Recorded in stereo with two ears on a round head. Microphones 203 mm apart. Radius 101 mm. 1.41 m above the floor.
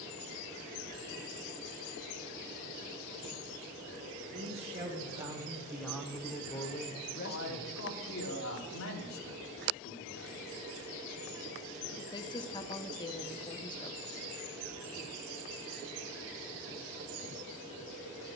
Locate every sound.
4.3 s a man speaking: 35° right (ahead or behind), 2.0 m; by 7.7 s 55° left (ahead or behind), 1.5 m
7.2 s a man speaking: 70° left (ahead or behind), 3 m
12.0 s a woman speaking: 20° left (ahead or behind), 0.9 m